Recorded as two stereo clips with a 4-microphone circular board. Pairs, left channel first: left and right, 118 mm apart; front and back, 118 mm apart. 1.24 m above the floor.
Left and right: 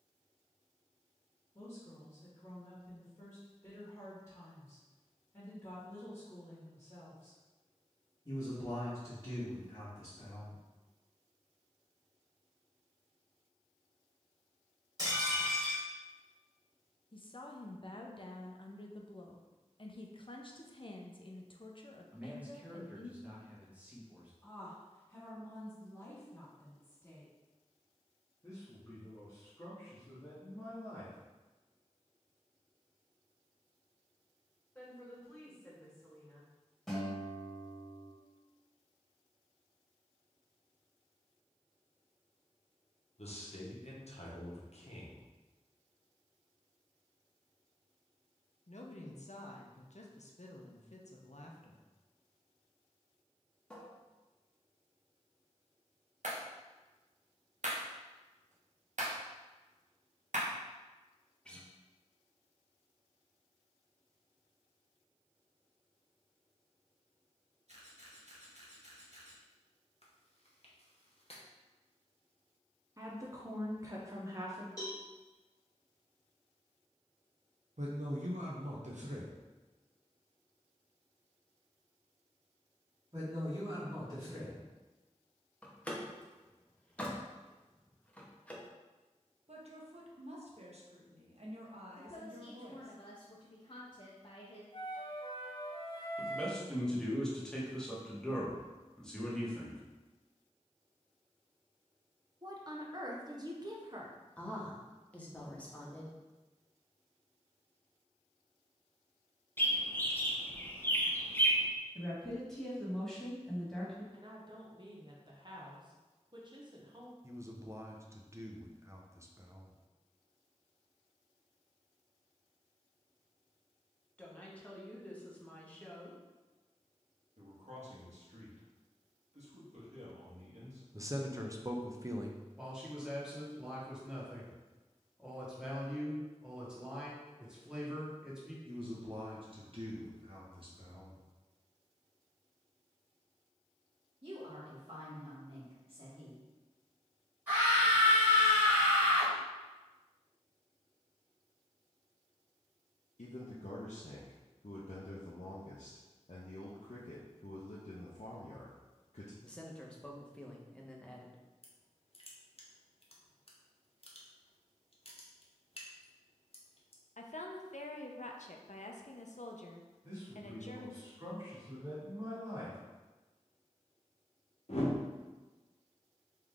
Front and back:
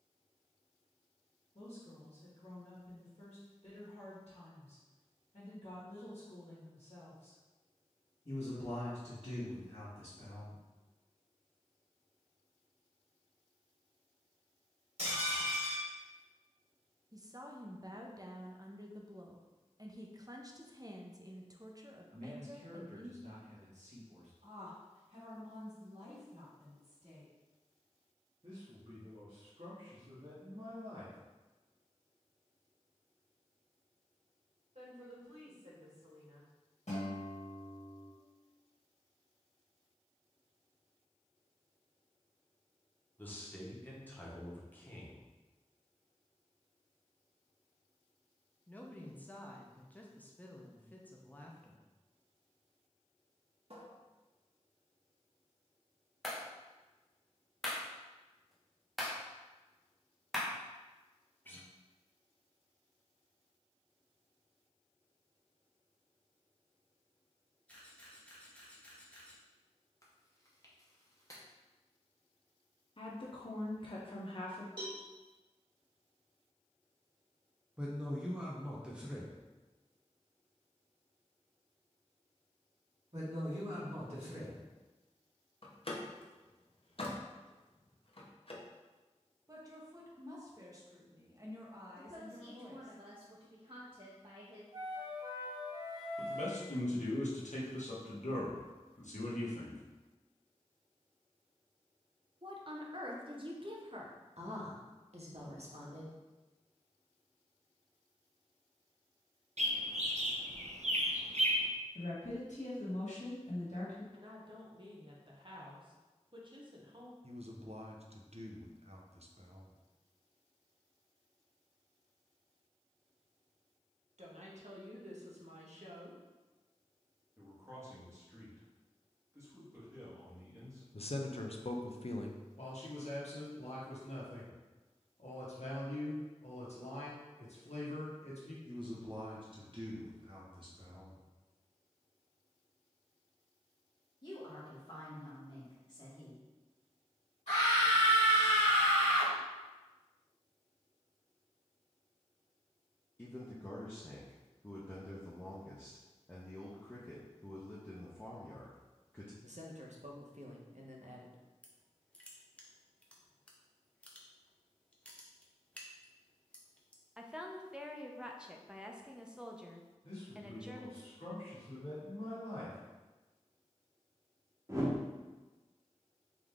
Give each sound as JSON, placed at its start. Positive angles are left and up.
{"t": 1.6, "sound": "a woman speaking", "azimuth_deg": 25, "distance_m": 1.3}
{"t": 8.2, "sound": "a man speaking", "azimuth_deg": 35, "distance_m": 1.3}
{"t": 15.0, "sound": "dishes clattering", "azimuth_deg": -150, "distance_m": 1.9}
{"t": 17.1, "sound": "a woman speaking", "azimuth_deg": 125, "distance_m": 0.5}
{"t": 22.1, "sound": "a man speaking", "azimuth_deg": -170, "distance_m": 1.3}
{"t": 24.4, "sound": "a woman speaking", "azimuth_deg": 160, "distance_m": 2.0}
{"t": 28.4, "sound": "a man speaking", "azimuth_deg": 150, "distance_m": 1.0}
{"t": 34.8, "sound": "a woman speaking", "azimuth_deg": 170, "distance_m": 2.0}
{"t": 36.9, "sound": "a guitar", "azimuth_deg": 0, "distance_m": 1.5}
{"t": 43.2, "sound": "a man speaking", "azimuth_deg": 75, "distance_m": 1.0}
{"t": 48.7, "sound": "a woman speaking", "azimuth_deg": 75, "distance_m": 0.6}
{"t": 53.7, "sound": "a cupboard door", "azimuth_deg": 170, "distance_m": 0.9}
{"t": 56.2, "sound": "a clap", "azimuth_deg": -90, "distance_m": 0.9}
{"t": 61.5, "sound": "a guitar", "azimuth_deg": 25, "distance_m": 0.6}
{"t": 67.7, "sound": "a camera shutter", "azimuth_deg": -80, "distance_m": 1.1}
{"t": 70.0, "sound": "chewing", "azimuth_deg": 60, "distance_m": 0.8}
{"t": 73.0, "sound": "a woman speaking", "azimuth_deg": -30, "distance_m": 0.6}
{"t": 74.8, "sound": "a cowbell", "azimuth_deg": 140, "distance_m": 1.3}
{"t": 77.8, "sound": "a man speaking", "azimuth_deg": -95, "distance_m": 0.6}
{"t": 83.1, "sound": "a man speaking", "azimuth_deg": -145, "distance_m": 1.7}
{"t": 85.6, "sound": "a door slam", "azimuth_deg": 15, "distance_m": 0.7}
{"t": 89.5, "sound": "a woman speaking", "azimuth_deg": -120, "distance_m": 1.0}
{"t": 92.0, "sound": "a woman speaking", "azimuth_deg": 135, "distance_m": 0.6}
{"t": 94.7, "sound": "a flute", "azimuth_deg": 130, "distance_m": 0.7}
{"t": 96.2, "sound": "a man speaking", "azimuth_deg": 5, "distance_m": 1.1}
{"t": 102.4, "sound": "a woman speaking", "azimuth_deg": -140, "distance_m": 0.7}
{"t": 104.4, "sound": "a woman speaking", "azimuth_deg": 170, "distance_m": 1.0}
{"t": 109.6, "sound": "a bird", "azimuth_deg": 160, "distance_m": 0.5}
{"t": 112.0, "sound": "a woman speaking", "azimuth_deg": 5, "distance_m": 1.5}
{"t": 114.1, "sound": "a woman speaking", "azimuth_deg": -135, "distance_m": 0.9}
{"t": 117.2, "sound": "a man speaking", "azimuth_deg": -155, "distance_m": 0.6}
{"t": 124.2, "sound": "a woman speaking", "azimuth_deg": 170, "distance_m": 1.0}
{"t": 127.4, "sound": "a man speaking", "azimuth_deg": -115, "distance_m": 1.4}
{"t": 130.9, "sound": "a man speaking", "azimuth_deg": -30, "distance_m": 0.5}
{"t": 132.6, "sound": "a man speaking", "azimuth_deg": -5, "distance_m": 1.2}
{"t": 138.7, "sound": "a man speaking", "azimuth_deg": -135, "distance_m": 1.3}
{"t": 144.2, "sound": "a woman speaking", "azimuth_deg": -50, "distance_m": 1.8}
{"t": 147.5, "sound": "a scream", "azimuth_deg": -20, "distance_m": 1.6}
{"t": 153.2, "sound": "a man speaking", "azimuth_deg": 75, "distance_m": 0.6}
{"t": 159.4, "sound": "a man speaking", "azimuth_deg": 170, "distance_m": 0.7}
{"t": 161.6, "sound": "crushing", "azimuth_deg": 75, "distance_m": 0.7}
{"t": 167.2, "sound": "a woman speaking", "azimuth_deg": 100, "distance_m": 0.5}
{"t": 170.0, "sound": "a man speaking", "azimuth_deg": -30, "distance_m": 2.0}
{"t": 174.7, "sound": "a whoosh", "azimuth_deg": 120, "distance_m": 0.8}